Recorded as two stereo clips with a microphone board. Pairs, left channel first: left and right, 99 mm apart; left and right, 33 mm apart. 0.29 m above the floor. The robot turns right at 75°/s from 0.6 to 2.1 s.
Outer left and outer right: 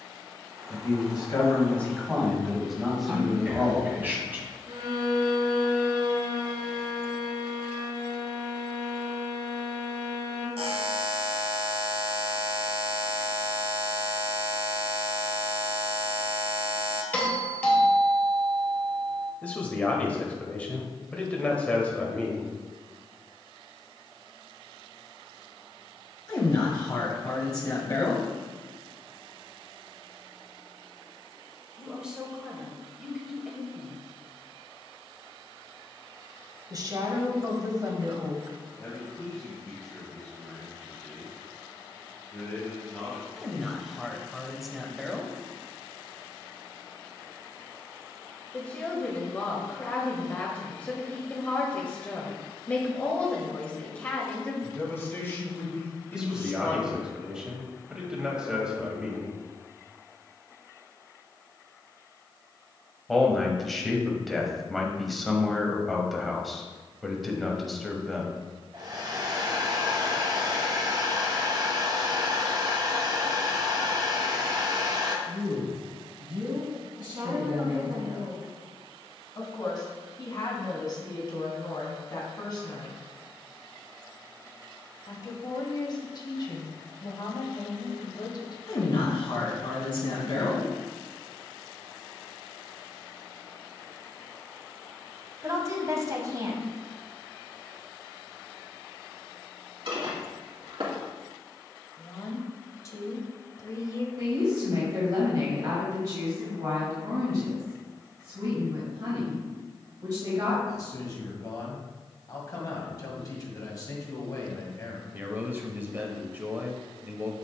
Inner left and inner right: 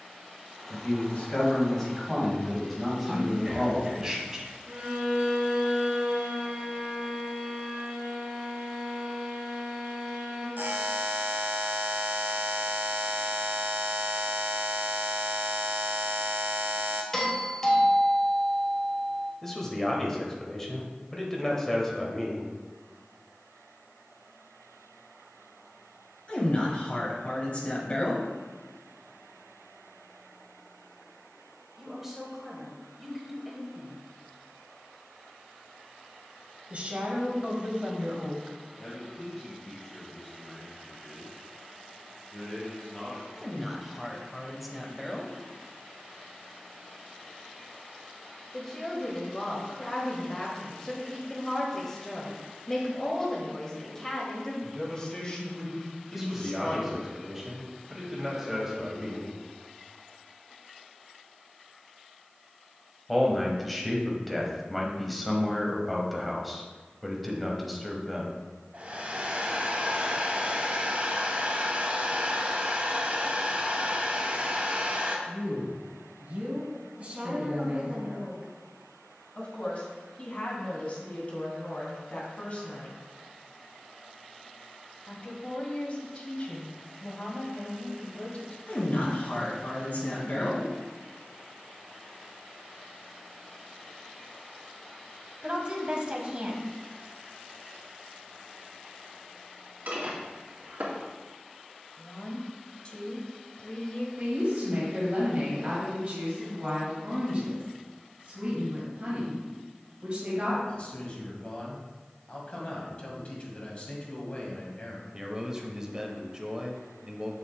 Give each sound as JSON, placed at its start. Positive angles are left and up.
{"t": 0.7, "sound": "a man speaking", "azimuth_deg": 75, "distance_m": 2.0}
{"t": 3.1, "sound": "a man speaking", "side_deg": -20, "distance_m": 2.0}
{"t": 4.7, "sound": "a violin", "side_deg": -55, "distance_m": 2.5}
{"t": 10.6, "sound": "a buzzer", "side_deg": -85, "distance_m": 0.9}
{"t": 17.1, "sound": "a doorbell", "side_deg": 15, "distance_m": 1.3}
{"t": 19.4, "sound": "a man speaking", "side_deg": 15, "distance_m": 1.2}
{"t": 26.3, "sound": "a man speaking", "side_deg": 45, "distance_m": 1.3}
{"t": 31.8, "sound": "a woman speaking", "side_deg": -10, "distance_m": 1.4}
{"t": 36.7, "sound": "a woman speaking", "side_deg": -40, "distance_m": 1.2}
{"t": 38.8, "sound": "a man speaking", "side_deg": 10, "distance_m": 1.9}
{"t": 43.4, "sound": "a man speaking", "side_deg": 0, "distance_m": 1.0}
{"t": 48.5, "sound": "a woman speaking", "side_deg": 20, "distance_m": 1.0}
{"t": 54.6, "sound": "a man speaking", "side_deg": 25, "distance_m": 2.0}
{"t": 56.1, "sound": "a man speaking", "side_deg": -10, "distance_m": 1.8}
{"t": 63.1, "sound": "a man speaking", "side_deg": 0, "distance_m": 1.3}
{"t": 68.7, "sound": "a hair dryer", "side_deg": -45, "distance_m": 1.3}
{"t": 75.3, "sound": "a man speaking", "side_deg": -60, "distance_m": 1.9}
{"t": 77.0, "sound": "a woman speaking", "side_deg": -50, "distance_m": 2.0}
{"t": 79.3, "sound": "a woman speaking", "side_deg": 45, "distance_m": 2.0}
{"t": 85.1, "sound": "a woman speaking", "side_deg": 45, "distance_m": 1.2}
{"t": 88.7, "sound": "a man speaking", "side_deg": 60, "distance_m": 2.5}
{"t": 95.4, "sound": "a woman speaking", "side_deg": -35, "distance_m": 1.3}
{"t": 99.9, "sound": "dishes clattering", "side_deg": -65, "distance_m": 2.5}
{"t": 102.0, "sound": "a woman speaking", "side_deg": 35, "distance_m": 1.0}
{"t": 104.2, "sound": "a woman speaking", "side_deg": -40, "distance_m": 1.8}
{"t": 110.7, "sound": "a man speaking", "side_deg": 40, "distance_m": 1.9}
{"t": 115.1, "sound": "a man speaking", "side_deg": -20, "distance_m": 0.9}